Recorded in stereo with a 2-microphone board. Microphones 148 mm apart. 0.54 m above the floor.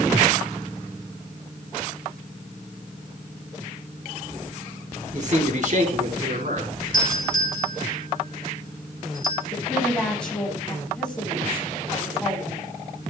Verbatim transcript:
He seemed to be shaking with fear mirth. The natural toxicities of the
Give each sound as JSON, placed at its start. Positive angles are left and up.
{"t": 5.1, "sound": "a man speaking", "side_deg": -55, "distance_m": 3.5}
{"t": 6.9, "sound": "a doorbell", "side_deg": 30, "distance_m": 5.0}
{"t": 9.5, "sound": "a woman speaking", "side_deg": 5, "distance_m": 4.0}